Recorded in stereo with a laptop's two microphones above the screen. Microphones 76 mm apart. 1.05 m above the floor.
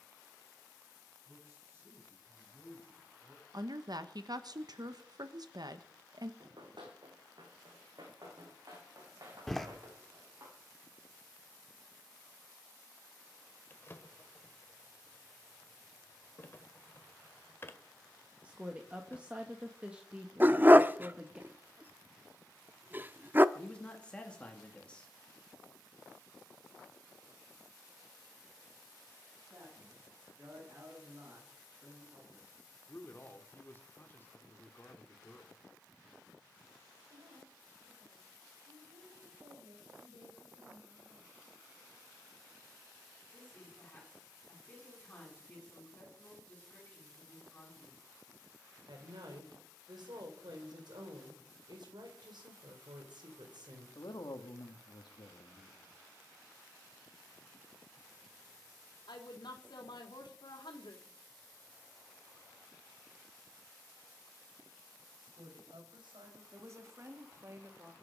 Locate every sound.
1.2 s a man speaking: 30° right (ahead or behind), 7.5 m
3.5 s a woman speaking: 60° right (ahead or behind), 1.1 m
6.4 s running footsteps: 75° right (ahead or behind), 4 m; by 10.5 s 45° right (ahead or behind), 7 m
9.5 s a door slam: 5° left (ahead or behind), 1.6 m
13.7 s a drawer: 30° left (ahead or behind), 1.6 m
18.4 s a woman speaking: 15° right (ahead or behind), 1.6 m
20.4 s a dog barking: 25° right (ahead or behind), 0.6 m
23.6 s a man speaking: 15° left (ahead or behind), 1.6 m
29.5 s a man speaking: 30° right (ahead or behind), 9.5 m
32.9 s a man speaking: 30° left (ahead or behind), 3 m
37.1 s a woman speaking: 80° right, 4 m
43.3 s a woman speaking: 20° left (ahead or behind), 9 m
48.9 s a woman speaking: 70° right (ahead or behind), 4 m
54.0 s a woman speaking: 65° left (ahead or behind), 2 m
59.1 s a woman speaking: 75° left (ahead or behind), 3 m
65.2 s a woman speaking: 85° right, 5.5 m
66.5 s a woman speaking: 40° right (ahead or behind), 1.7 m